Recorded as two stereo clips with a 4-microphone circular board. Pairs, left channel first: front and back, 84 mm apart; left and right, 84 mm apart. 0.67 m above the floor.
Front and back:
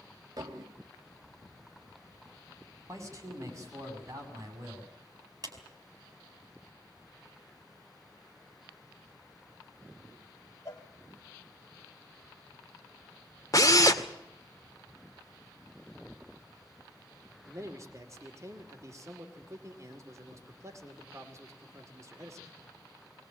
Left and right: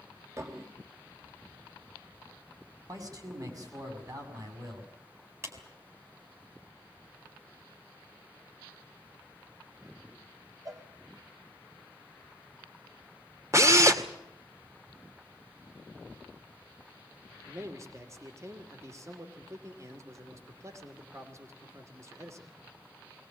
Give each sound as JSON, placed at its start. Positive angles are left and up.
{"t": 0.4, "sound": "dishes clattering", "azimuth_deg": -140, "distance_m": 2.0}
{"t": 2.9, "sound": "a man speaking", "azimuth_deg": -130, "distance_m": 6.0}
{"t": 5.4, "sound": "a clap", "azimuth_deg": -140, "distance_m": 4.0}
{"t": 10.7, "sound": "a cowbell", "azimuth_deg": -50, "distance_m": 3.0}
{"t": 13.5, "sound": "a drill", "azimuth_deg": -45, "distance_m": 1.9}
{"t": 17.5, "sound": "a man speaking", "azimuth_deg": -135, "distance_m": 2.5}